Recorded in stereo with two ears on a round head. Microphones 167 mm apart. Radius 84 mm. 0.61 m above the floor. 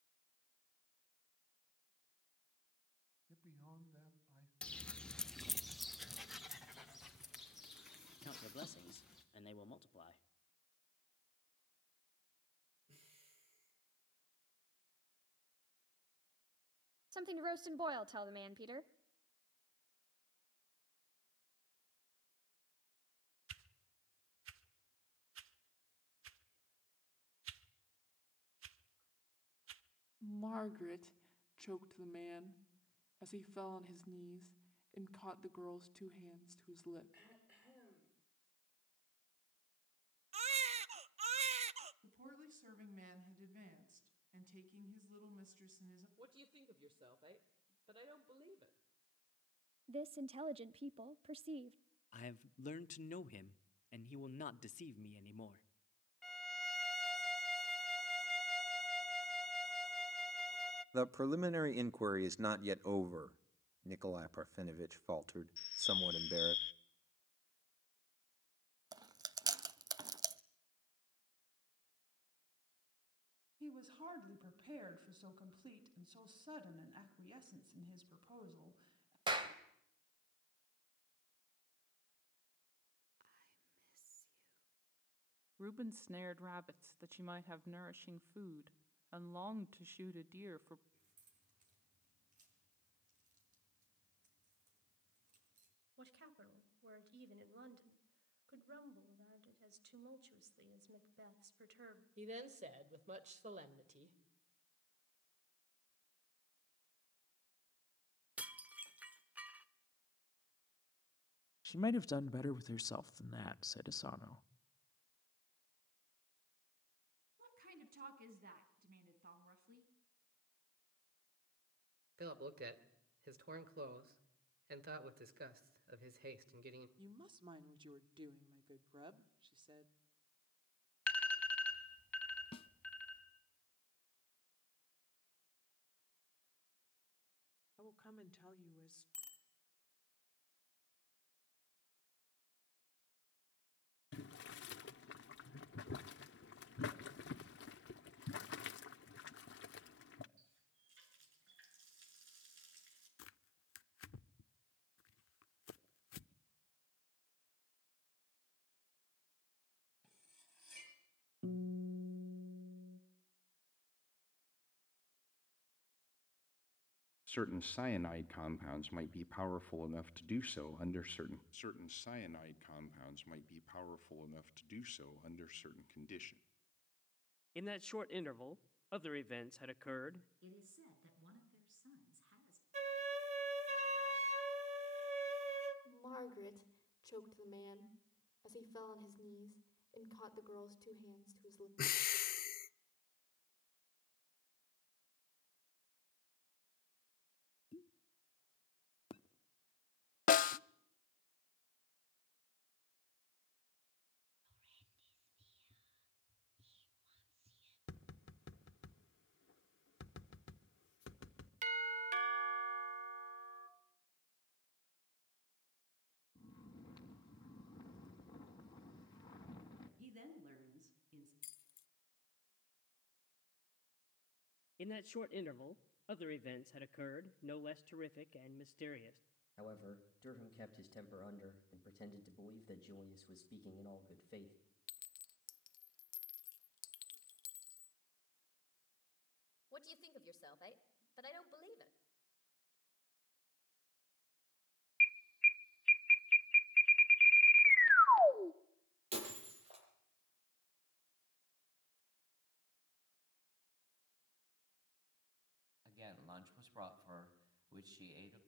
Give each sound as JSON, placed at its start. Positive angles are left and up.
{"t": 3.3, "sound": "a man speaking", "side_deg": -10, "distance_m": 4.0}
{"t": 4.6, "sound": "footsteps", "side_deg": 5, "distance_m": 0.8}
{"t": 8.2, "sound": "a man speaking", "side_deg": 30, "distance_m": 1.1}
{"t": 12.9, "sound": "breathing", "side_deg": -35, "distance_m": 8.0}
{"t": 17.1, "sound": "a woman speaking", "side_deg": -25, "distance_m": 0.9}
{"t": 23.5, "sound": "a whoosh", "side_deg": -80, "distance_m": 0.9}
{"t": 30.2, "sound": "a woman speaking", "side_deg": 5, "distance_m": 1.4}
{"t": 37.1, "sound": "throat clearing", "side_deg": -10, "distance_m": 9.5}
{"t": 40.3, "sound": "a baby crying", "side_deg": -35, "distance_m": 0.8}
{"t": 42.0, "sound": "a woman speaking", "side_deg": -45, "distance_m": 5.5}
{"t": 46.2, "sound": "a woman speaking", "side_deg": -25, "distance_m": 2.0}
{"t": 49.9, "sound": "a woman speaking", "side_deg": -30, "distance_m": 0.7}
{"t": 52.1, "sound": "a man speaking", "side_deg": 40, "distance_m": 0.8}
{"t": 56.2, "sound": "a violin", "side_deg": 0, "distance_m": 0.8}
{"t": 60.9, "sound": "a man speaking", "side_deg": -15, "distance_m": 0.6}
{"t": 65.6, "sound": "a bird", "side_deg": 80, "distance_m": 1.1}
{"t": 68.9, "sound": "chewing", "side_deg": -20, "distance_m": 0.8}
{"t": 73.6, "sound": "a woman speaking", "side_deg": -25, "distance_m": 5.0}
{"t": 79.3, "sound": "a clap", "side_deg": -25, "distance_m": 3.0}
{"t": 83.2, "sound": "whispering", "side_deg": -50, "distance_m": 1.7}
{"t": 85.6, "sound": "a woman speaking", "side_deg": -10, "distance_m": 0.9}
{"t": 90.9, "sound": "keys jangling", "side_deg": -45, "distance_m": 7.0}
{"t": 96.0, "sound": "a woman speaking", "side_deg": -60, "distance_m": 3.0}
{"t": 102.2, "sound": "a woman speaking", "side_deg": -40, "distance_m": 3.0}
{"t": 108.4, "sound": "dishes clattering", "side_deg": -10, "distance_m": 1.4}
{"t": 111.7, "sound": "a man speaking", "side_deg": 20, "distance_m": 0.7}
{"t": 117.4, "sound": "a woman speaking", "side_deg": -50, "distance_m": 5.0}
{"t": 122.2, "sound": "a man speaking", "side_deg": -55, "distance_m": 2.5}
{"t": 127.0, "sound": "a woman speaking", "side_deg": -25, "distance_m": 1.9}
{"t": 131.1, "sound": "an alarm", "side_deg": 10, "distance_m": 5.0}
{"t": 132.5, "sound": "a snare drum", "side_deg": 30, "distance_m": 0.9}
{"t": 137.8, "sound": "a woman speaking", "side_deg": 5, "distance_m": 1.7}
{"t": 139.1, "sound": "a bicycle bell", "side_deg": 0, "distance_m": 4.0}
{"t": 144.1, "sound": "boiling", "side_deg": 65, "distance_m": 0.9}
{"t": 150.4, "sound": "a running tap", "side_deg": -70, "distance_m": 6.0}
{"t": 153.2, "sound": "tearing paper", "side_deg": 75, "distance_m": 0.5}
{"t": 160.0, "sound": "cutlery clinking", "side_deg": 0, "distance_m": 9.5}
{"t": 161.4, "sound": "a guitar", "side_deg": -85, "distance_m": 3.0}
{"t": 167.3, "sound": "a man speaking", "side_deg": 10, "distance_m": 0.8}
{"t": 171.5, "sound": "a man speaking", "side_deg": 40, "distance_m": 1.1}
{"t": 177.6, "sound": "a man speaking", "side_deg": 5, "distance_m": 0.6}
{"t": 180.4, "sound": "a woman speaking", "side_deg": -70, "distance_m": 7.5}
{"t": 182.7, "sound": "a flute", "side_deg": -40, "distance_m": 2.5}
{"t": 185.8, "sound": "a woman speaking", "side_deg": 20, "distance_m": 3.0}
{"t": 191.8, "sound": "breathing", "side_deg": 50, "distance_m": 0.6}
{"t": 197.7, "sound": "a pop", "side_deg": 30, "distance_m": 0.7}
{"t": 200.3, "sound": "a snare drum", "side_deg": 45, "distance_m": 0.6}
{"t": 204.4, "sound": "whispering", "side_deg": -30, "distance_m": 1.5}
{"t": 207.9, "sound": "tapping", "side_deg": 70, "distance_m": 1.2}
{"t": 211.6, "sound": "a doorbell", "side_deg": -40, "distance_m": 3.0}
{"t": 216.3, "sound": "snoring", "side_deg": 25, "distance_m": 3.0}
{"t": 220.0, "sound": "a woman speaking", "side_deg": -40, "distance_m": 6.0}
{"t": 221.4, "sound": "keys jangling", "side_deg": 50, "distance_m": 0.7}
{"t": 224.8, "sound": "a man speaking", "side_deg": 45, "distance_m": 0.7}
{"t": 229.6, "sound": "a man speaking", "side_deg": 25, "distance_m": 3.0}
{"t": 234.9, "sound": "a clink", "side_deg": 45, "distance_m": 0.8}
{"t": 239.7, "sound": "a woman speaking", "side_deg": 20, "distance_m": 2.0}
{"t": 245.0, "sound": "an alarm", "side_deg": 0, "distance_m": 0.7}
{"t": 249.1, "sound": "breaking glass", "side_deg": -35, "distance_m": 6.5}
{"t": 255.8, "sound": "a man speaking", "side_deg": -20, "distance_m": 4.0}